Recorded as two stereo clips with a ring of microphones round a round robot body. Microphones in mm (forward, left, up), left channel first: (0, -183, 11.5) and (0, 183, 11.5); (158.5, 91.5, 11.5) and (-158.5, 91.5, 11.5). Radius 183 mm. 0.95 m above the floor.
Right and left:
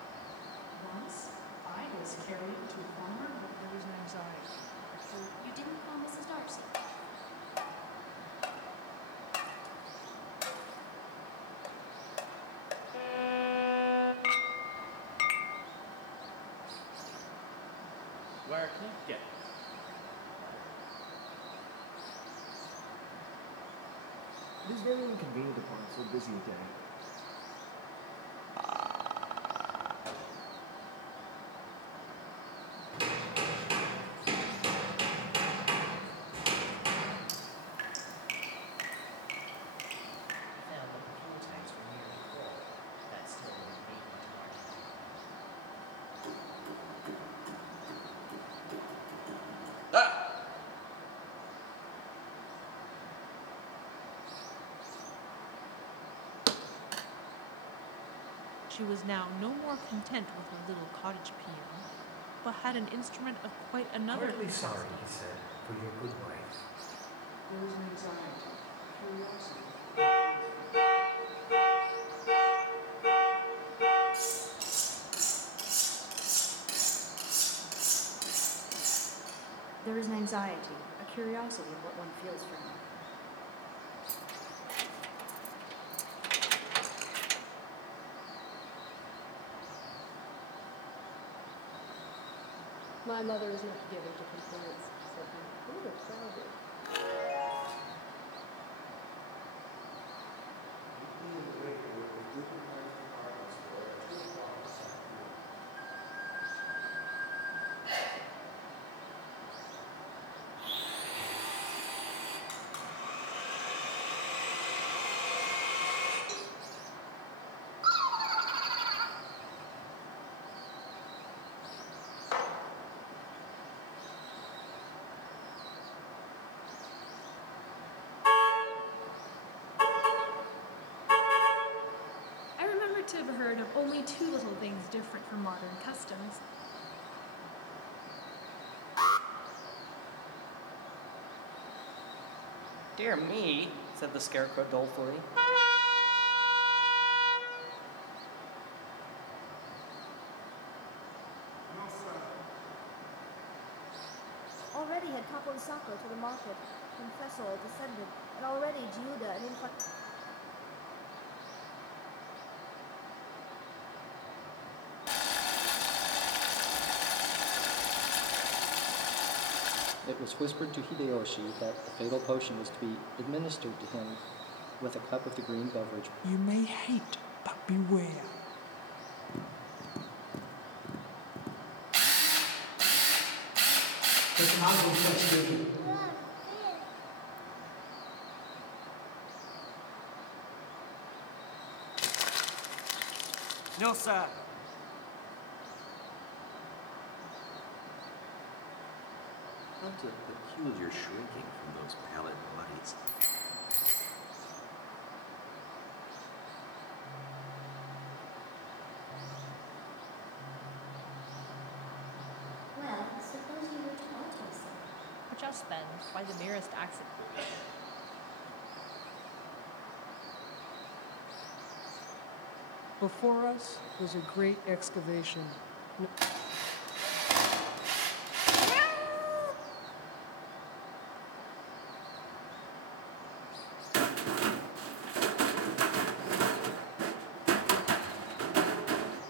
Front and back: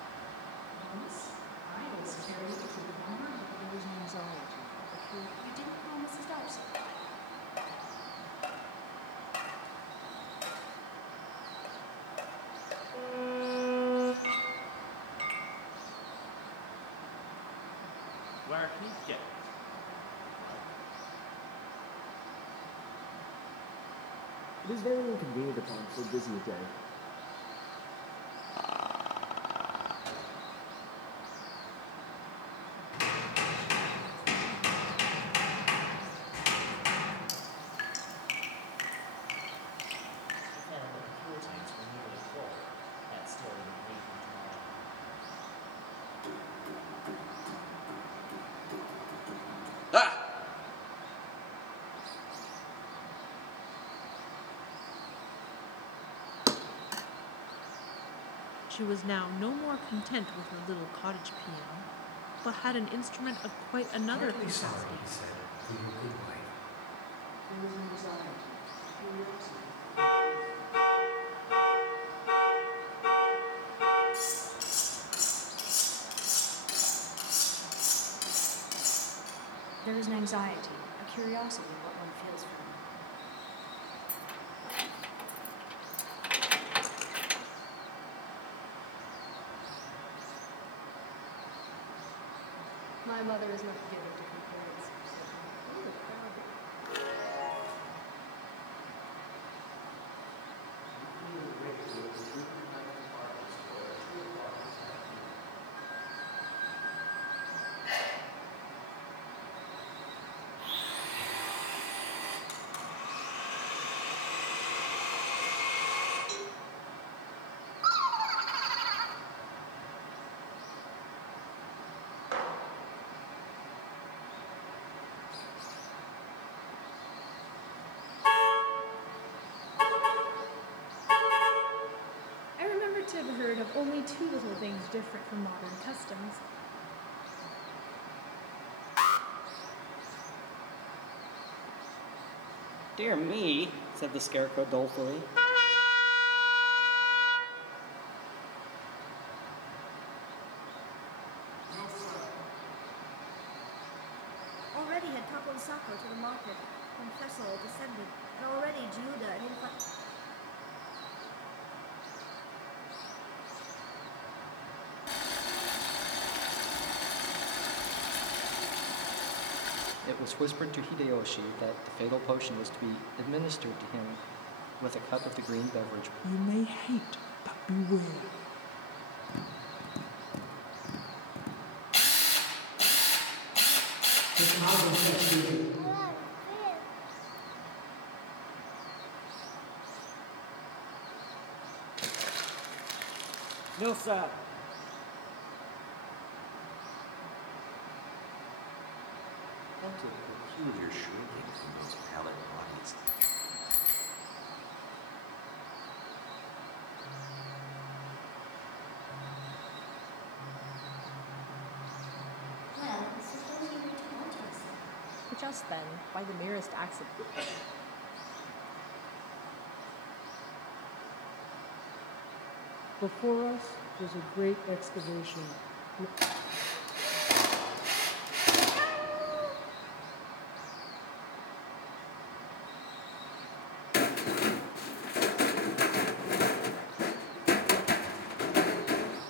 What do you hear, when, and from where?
0.7 s a woman speaking: 120° right, 6.5 m
3.6 s a woman speaking: 70° left, 1.1 m
5.4 s a woman speaking: 45° right, 2 m
6.7 s tapping: 70° right, 1.9 m
12.9 s a violin: 100° right, 1.0 m
14.2 s a clink: 105° right, 0.6 m
18.5 s a man speaking: 30° left, 1.1 m
24.6 s a man speaking: 75° left, 1.1 m
28.6 s a rattle: 70° left, 0.9 m
30.1 s a microwave: 175° left, 5.5 m
32.9 s hammering: 15° left, 3 m
37.3 s dripping: 45° left, 4 m
40.5 s a man speaking: 110° left, 4.5 m
46.2 s keys jangling: 140° left, 5.5 m
49.9 s a shout: 90° left, 1.9 m
56.5 s a thud: 100° left, 0.8 m
58.7 s a woman speaking: 50° left, 0.7 m
64.1 s a man speaking: 5° left, 4 m
67.5 s a woman speaking: 135° right, 1.9 m
70.0 s an alarm: 25° right, 7 m
74.1 s cutlery clinking: 25° left, 7.5 m
79.8 s a woman speaking: 175° left, 1.9 m
84.1 s keys jangling: 95° left, 0.9 m
86.8 s a camera shutter: 40° left, 3 m
93.0 s a woman speaking: 165° right, 1.4 m
96.8 s a chime: 60° right, 2.5 m
100.9 s a man speaking: 20° left, 7.5 m
105.8 s a flute: 175° left, 3.5 m
107.8 s a sneeze: 15° left, 7.5 m
110.6 s a blender: 165° left, 6 m
112.5 s a blender: 30° right, 7.5 m
116.3 s a cowbell: 155° left, 3 m
117.8 s laughter: 165° left, 1.8 m
122.3 s a gunshot: 125° right, 1.8 m
128.2 s a car horn: 40° right, 4.5 m
132.6 s a woman speaking: 125° right, 1.1 m
139.0 s an alarm: 10° right, 0.6 m
143.0 s a man speaking: 110° left, 1.3 m
145.4 s a trumpet: 20° left, 0.9 m
151.7 s a man speaking: 170° left, 6.5 m
154.7 s a woman speaking: 165° right, 0.7 m
159.8 s a bell: 130° right, 2.5 m
165.1 s boiling: 65° right, 1.3 m
170.0 s a man speaking: 165° left, 1.2 m
176.2 s a woman speaking: 55° right, 0.6 m
179.3 s tapping: 15° right, 1.4 m
181.9 s a drill: 70° left, 5 m
184.4 s a man speaking: 125° right, 4.5 m
185.7 s a child speaking: 150° left, 1.1 m
192.0 s crumpling: 115° right, 1.2 m
193.8 s a man speaking: 110° right, 0.6 m
199.8 s a man speaking: 145° right, 1.9 m
203.1 s a bicycle bell: 20° right, 3 m
206.8 s a phone buzzing: 105° left, 5 m
212.8 s a woman speaking: 10° left, 7 m
215.3 s a woman speaking: 100° left, 1.1 m
217.2 s a sneeze: 90° left, 2.5 m
223.0 s a woman speaking: 70° right, 0.5 m
226.2 s a drill: 120° left, 3 m
228.6 s a cat meowing: 100° right, 0.8 m
233.9 s a rattle: 50° left, 0.6 m